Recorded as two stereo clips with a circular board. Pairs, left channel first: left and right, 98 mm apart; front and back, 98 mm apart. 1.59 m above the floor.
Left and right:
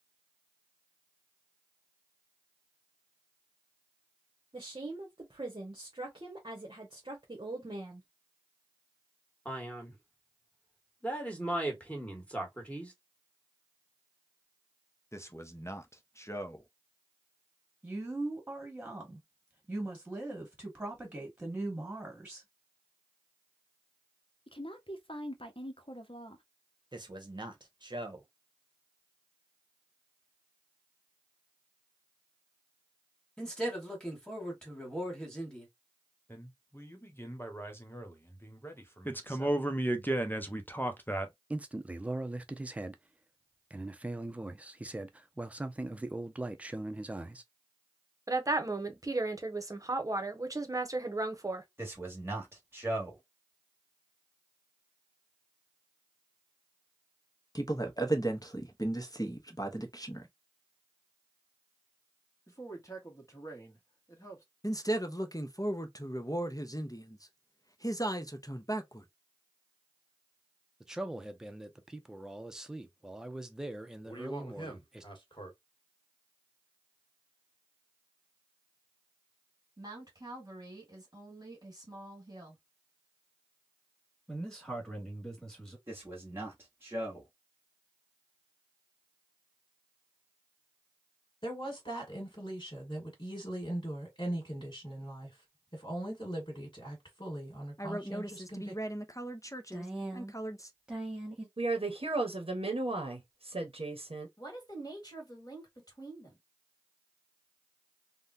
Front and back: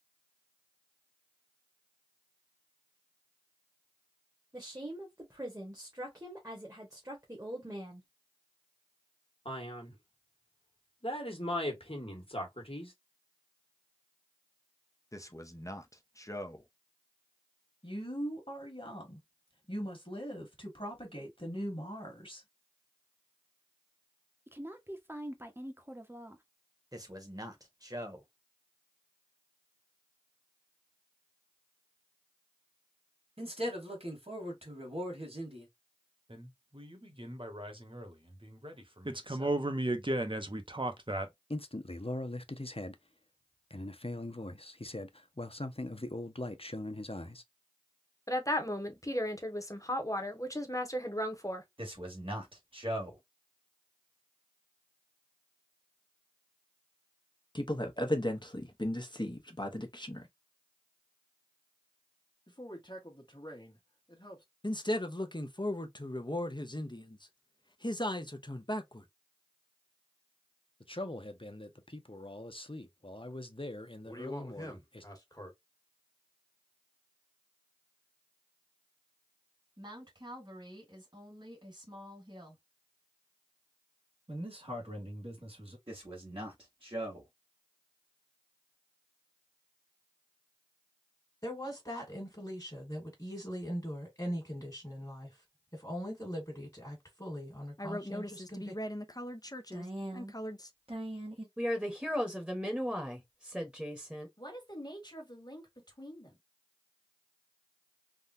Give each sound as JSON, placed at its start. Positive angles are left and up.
{"t": 4.5, "sound": "a woman speaking", "azimuth_deg": -125, "distance_m": 1.1}
{"t": 9.4, "sound": "a man speaking", "azimuth_deg": 15, "distance_m": 1.2}
{"t": 15.1, "sound": "a man speaking", "azimuth_deg": 40, "distance_m": 0.6}
{"t": 17.8, "sound": "a woman speaking", "azimuth_deg": -15, "distance_m": 1.2}
{"t": 24.5, "sound": "a woman speaking", "azimuth_deg": 110, "distance_m": 0.6}
{"t": 26.9, "sound": "a man speaking", "azimuth_deg": -130, "distance_m": 1.1}
{"t": 33.4, "sound": "a man speaking", "azimuth_deg": 170, "distance_m": 1.6}
{"t": 36.3, "sound": "a man speaking", "azimuth_deg": 155, "distance_m": 1.0}
{"t": 39.0, "sound": "a man speaking", "azimuth_deg": 155, "distance_m": 0.6}
{"t": 41.5, "sound": "a man speaking", "azimuth_deg": -15, "distance_m": 0.5}
{"t": 48.3, "sound": "a woman speaking", "azimuth_deg": -45, "distance_m": 0.7}
{"t": 51.8, "sound": "a man speaking", "azimuth_deg": -155, "distance_m": 1.8}
{"t": 57.5, "sound": "a man speaking", "azimuth_deg": 40, "distance_m": 0.8}
{"t": 62.5, "sound": "a man speaking", "azimuth_deg": 35, "distance_m": 1.1}
{"t": 64.6, "sound": "a man speaking", "azimuth_deg": 40, "distance_m": 0.6}
{"t": 70.8, "sound": "a man speaking", "azimuth_deg": -5, "distance_m": 0.6}
{"t": 74.0, "sound": "a man speaking", "azimuth_deg": 50, "distance_m": 1.3}
{"t": 79.8, "sound": "a woman speaking", "azimuth_deg": -140, "distance_m": 1.9}
{"t": 84.3, "sound": "a man speaking", "azimuth_deg": 175, "distance_m": 2.0}
{"t": 85.9, "sound": "a man speaking", "azimuth_deg": -155, "distance_m": 1.4}
{"t": 91.4, "sound": "a woman speaking", "azimuth_deg": 60, "distance_m": 1.5}
{"t": 97.8, "sound": "a woman speaking", "azimuth_deg": 40, "distance_m": 0.5}
{"t": 99.7, "sound": "a woman speaking", "azimuth_deg": -175, "distance_m": 1.1}
{"t": 101.6, "sound": "a woman speaking", "azimuth_deg": -105, "distance_m": 0.8}
{"t": 104.4, "sound": "a woman speaking", "azimuth_deg": 40, "distance_m": 1.4}